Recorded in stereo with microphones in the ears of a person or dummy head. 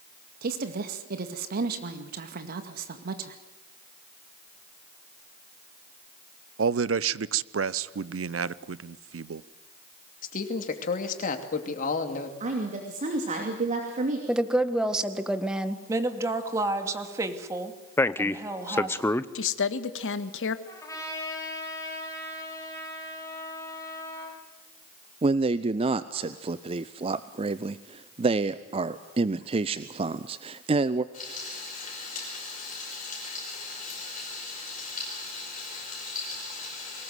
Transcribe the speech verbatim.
Taste of this. It is a Spanish wine which our friend Athos thought much of. All that I should express would be inadequate and feeble. Stephen's victorious death would be all in the... I knew that the sunny side would be left for me. With a good will, said the good man. Men of dark lives are faithful. Thank you, said Scrooge. She studied the canon carefully. When they do not, said Flippity Flop gravely, they are imitation clowns. And we're...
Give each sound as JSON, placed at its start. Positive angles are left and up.
{"t": 0.4, "sound": "a woman speaking", "side_deg": -55, "distance_m": 2.0}
{"t": 6.6, "sound": "a man speaking", "side_deg": -70, "distance_m": 0.7}
{"t": 10.2, "sound": "a man speaking", "side_deg": 50, "distance_m": 2.5}
{"t": 12.4, "sound": "a woman speaking", "side_deg": -45, "distance_m": 2.5}
{"t": 14.3, "sound": "a woman speaking", "side_deg": 0, "distance_m": 1.5}
{"t": 15.9, "sound": "a woman speaking", "side_deg": -15, "distance_m": 2.5}
{"t": 18.0, "sound": "a man speaking", "side_deg": 10, "distance_m": 0.8}
{"t": 19.4, "sound": "a woman speaking", "side_deg": 80, "distance_m": 1.3}
{"t": 20.7, "sound": "a trumpet", "side_deg": 15, "distance_m": 5.5}
{"t": 25.2, "sound": "a man speaking", "side_deg": -30, "distance_m": 0.5}
{"t": 31.1, "sound": "frying", "side_deg": 40, "distance_m": 5.0}